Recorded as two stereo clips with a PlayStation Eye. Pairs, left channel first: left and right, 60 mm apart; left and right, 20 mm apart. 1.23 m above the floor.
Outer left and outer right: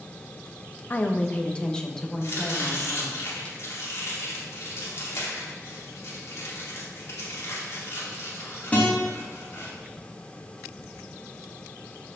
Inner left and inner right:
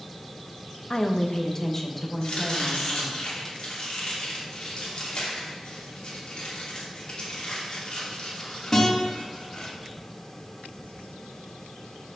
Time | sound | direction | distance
0.9 | a woman speaking | 35° left (ahead or behind) | 0.8 m
2.2 | chopping | 45° left (ahead or behind) | 2.5 m
8.7 | a guitar | 25° left (ahead or behind) | 2.5 m